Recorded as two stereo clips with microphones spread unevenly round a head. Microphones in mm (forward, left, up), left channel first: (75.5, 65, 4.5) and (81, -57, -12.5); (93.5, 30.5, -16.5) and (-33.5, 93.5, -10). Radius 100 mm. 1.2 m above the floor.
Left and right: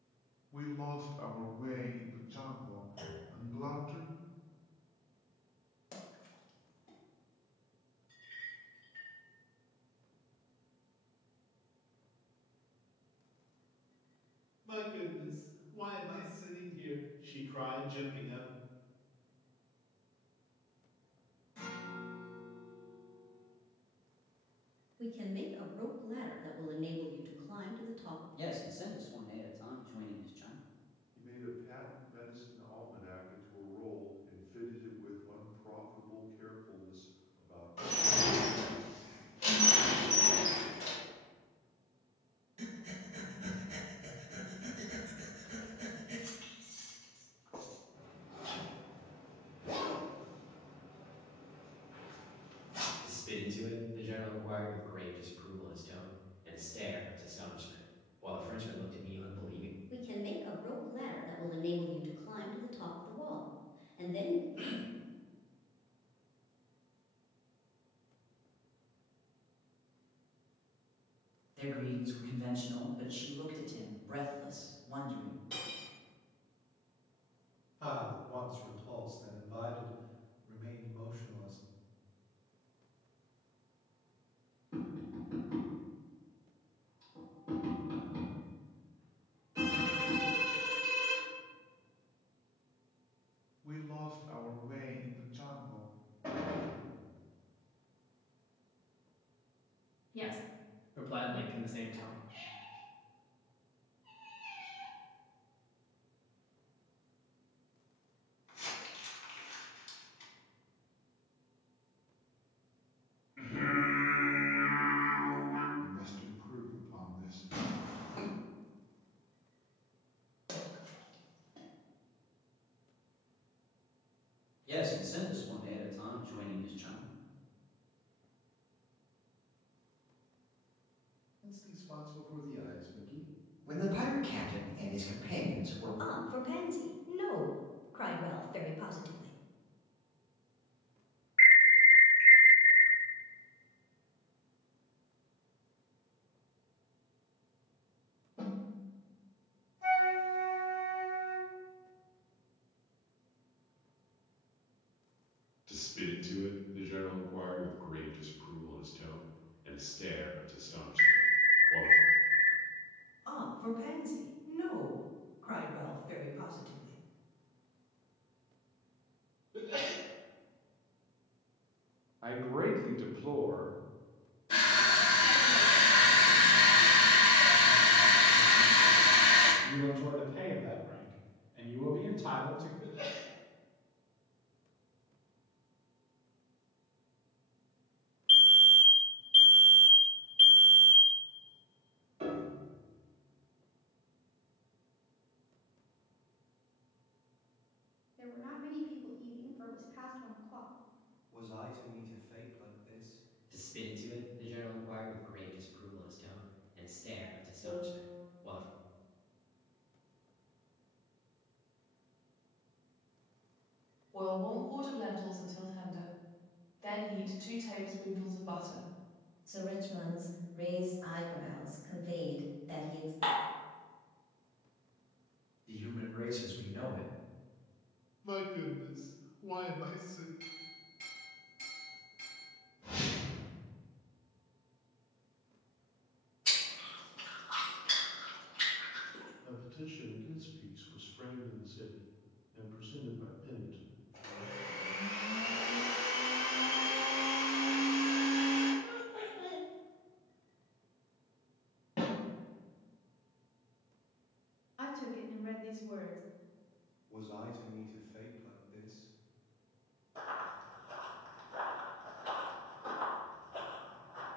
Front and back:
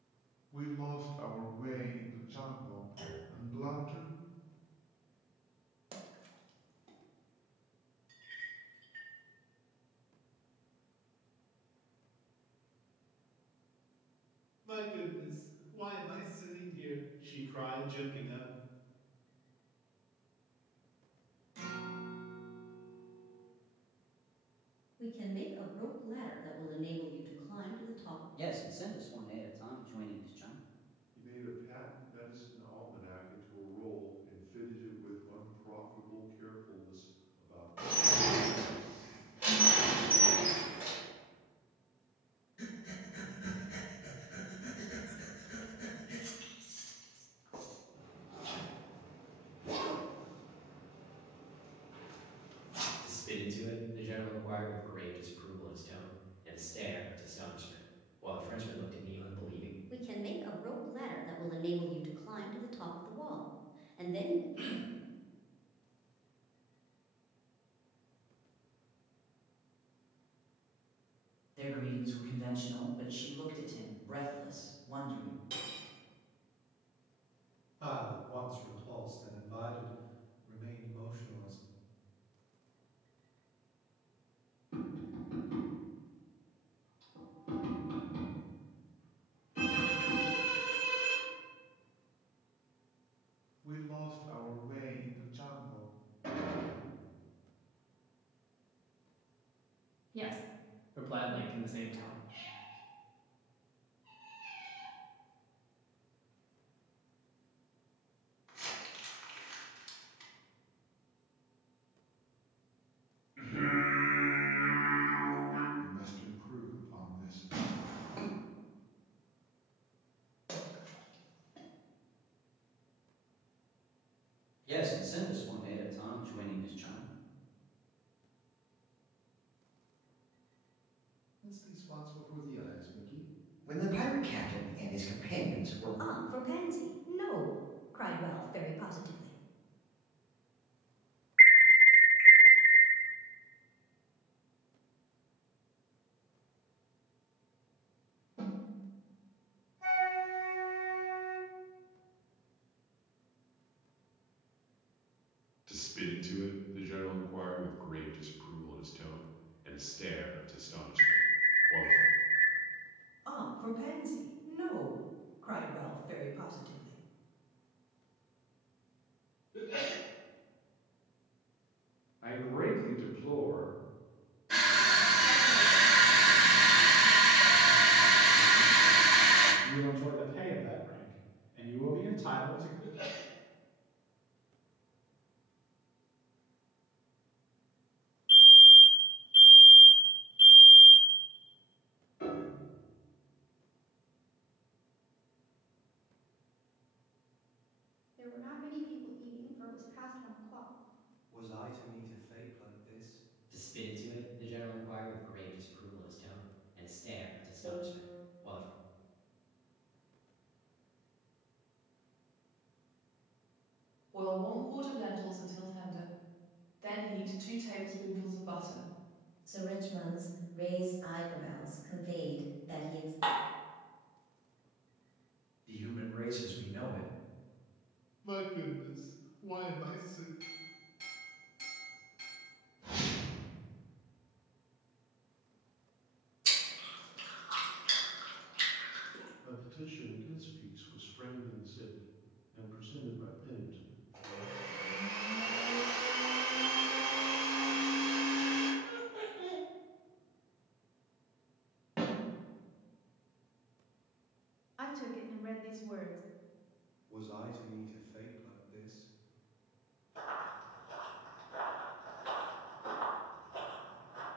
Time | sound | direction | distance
0.5 | a man speaking | 15° left | 0.8 m
3.0 | a clunk | 175° left | 1.2 m
5.9 | a splash | 105° left | 0.6 m
8.1 | a clink | 145° left | 0.7 m
14.7 | a man speaking | 145° left | 1.3 m
21.6 | a guitar | 165° left | 0.5 m
25.0 | a woman speaking | 70° right | 0.7 m
28.4 | a man speaking | 45° left | 0.8 m
31.1 | a man speaking | straight behind | 1.3 m
37.8 | dishes clattering | 75° left | 1.2 m
42.6 | breathing | 55° right | 0.5 m
45.4 | keys jangling | 170° right | 0.8 m
47.9 | a zipper | 105° left | 1.1 m
53.0 | a man speaking | 140° right | 0.9 m
59.9 | a woman speaking | 65° left | 0.8 m
64.6 | throat clearing | 170° right | 1.3 m
71.6 | a man speaking | 135° right | 0.9 m
75.5 | cutlery clinking | 175° left | 0.9 m
77.8 | a man speaking | straight behind | 1.5 m
84.7 | tapping | 160° right | 1.4 m
89.5 | a violin | 40° right | 0.7 m
93.6 | a man speaking | 165° right | 0.5 m
96.2 | a gunshot | 160° right | 0.7 m
100.1 | a woman speaking | 90° left | 0.6 m
102.3 | a squeak | 155° right | 2.0 m
108.5 | crumpling | 65° left | 1.2 m
113.4 | singing | 170° left | 1.8 m
115.8 | a man speaking | 135° left | 1.5 m
117.5 | tearing paper | 90° left | 1.3 m
120.5 | a splash | 105° right | 0.7 m
124.7 | a man speaking | 160° left | 2.0 m
131.4 | a man speaking | 175° right | 0.9 m
133.7 | a man speaking | 160° right | 1.8 m
136.0 | a woman speaking | 45° left | 0.7 m
141.4 | an alarm | 60° left | 0.9 m
148.4 | a snare drum | 175° right | 1.5 m
149.8 | a flute | 135° right | 0.7 m
155.7 | a man speaking | 65° left | 0.9 m
161.0 | an alarm | 140° right | 0.6 m
163.2 | a woman speaking | 100° left | 1.3 m
169.5 | a sneeze | 40° right | 0.8 m
172.2 | a man speaking | 40° right | 0.5 m
174.5 | crushing | 60° left | 0.5 m
179.6 | a man speaking | 145° right | 1.9 m
182.8 | a sneeze | 25° left | 0.7 m
188.3 | a fire alarm | 50° right | 1.0 m
192.2 | a piano | 55° right | 0.5 m
198.2 | a woman speaking | 150° left | 1.4 m
201.3 | a man speaking | 170° right | 1.5 m
203.5 | a man speaking | 145° right | 1.5 m
207.6 | a piano | 125° right | 0.9 m
214.1 | a woman speaking | 165° left | 1.9 m
219.5 | a woman speaking | 160° right | 1.8 m
223.2 | dishes clattering | 140° right | 0.5 m
225.7 | a man speaking | 165° left | 1.6 m
228.2 | a man speaking | 30° left | 0.6 m
230.4 | a clink | 135° right | 1.2 m
232.8 | a whoosh | 135° left | 1.0 m
236.4 | chewing | 175° left | 0.8 m
239.4 | a man speaking | 150° right | 1.9 m
244.1 | a blender | 80° left | 1.4 m
248.8 | laughter | 170° right | 1.6 m
252.0 | a snare drum | 65° left | 1.1 m
254.8 | a woman speaking | 60° left | 0.9 m
257.1 | a man speaking | 100° left | 1.0 m
260.1 | running footsteps | 35° right | 1.5 m